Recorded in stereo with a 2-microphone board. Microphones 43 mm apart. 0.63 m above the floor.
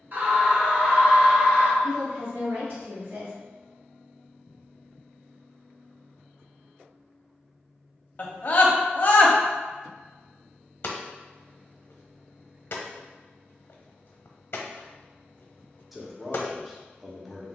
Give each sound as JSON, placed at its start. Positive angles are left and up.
{"t": 0.1, "sound": "a scream", "side_deg": -50, "distance_m": 1.8}
{"t": 1.8, "sound": "a woman speaking", "side_deg": -60, "distance_m": 1.9}
{"t": 8.2, "sound": "a scream", "side_deg": 45, "distance_m": 0.9}
{"t": 10.8, "sound": "hammering", "side_deg": 65, "distance_m": 0.8}
{"t": 15.9, "sound": "a man speaking", "side_deg": -5, "distance_m": 0.9}